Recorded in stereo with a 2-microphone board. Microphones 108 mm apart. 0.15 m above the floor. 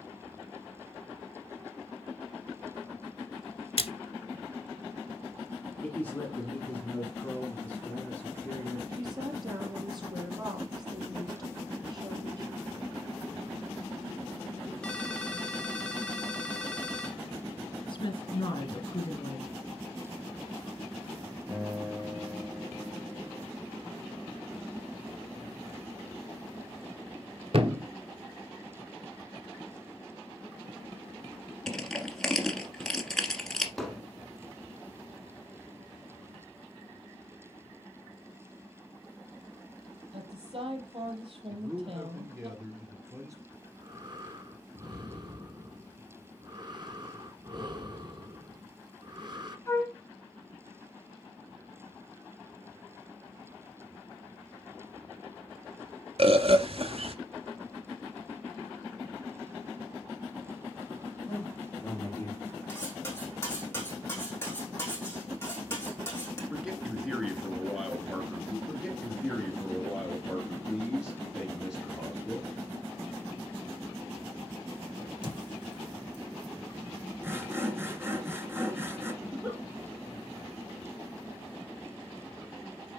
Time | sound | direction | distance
3.8 | a splash | 60° left (ahead or behind) | 0.6 m
5.8 | a man speaking | 15° left (ahead or behind) | 1.7 m
8.9 | a woman speaking | 40° right (ahead or behind) | 4 m
14.8 | a ringtone | 10° left (ahead or behind) | 1.4 m
17.9 | a woman speaking | 50° left (ahead or behind) | 1.7 m
21.5 | a guitar | 25° right (ahead or behind) | 1.3 m
27.5 | a thud | 60° right (ahead or behind) | 0.6 m
31.7 | crushing | 5° left (ahead or behind) | 1.4 m
33.8 | hammering | centre (ahead or behind) | 1.3 m
40.1 | a woman speaking | 60° right (ahead or behind) | 4 m
41.5 | a man speaking | 30° right (ahead or behind) | 1.4 m
43.5 | breathing | 45° right (ahead or behind) | 1.0 m
49.7 | a flute | 25° left (ahead or behind) | 1.2 m
56.2 | a bird | 60° right (ahead or behind) | 0.6 m
61.3 | a man speaking | 20° left (ahead or behind) | 4.5 m
62.7 | cutlery clinking | 25° left (ahead or behind) | 4 m
66.5 | a man speaking | 5° right (ahead or behind) | 1.9 m
68.7 | a man speaking | centre (ahead or behind) | 2.5 m
75.0 | a crack | 45° right (ahead or behind) | 4 m
77.2 | sawing | 20° right (ahead or behind) | 1.4 m
79.2 | a giggle | 25° right (ahead or behind) | 3 m